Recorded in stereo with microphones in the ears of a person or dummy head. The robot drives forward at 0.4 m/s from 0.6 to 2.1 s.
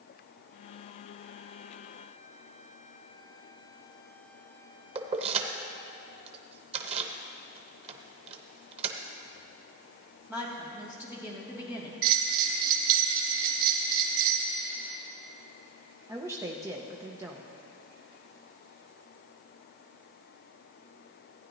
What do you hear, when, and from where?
5.0 s keys jangling: 35° right (ahead or behind), 0.7 m
10.3 s a woman speaking: 10° right (ahead or behind), 2.0 m
12.0 s a bell: 55° right (ahead or behind), 1.5 m
16.1 s a woman speaking: 10° right (ahead or behind), 0.8 m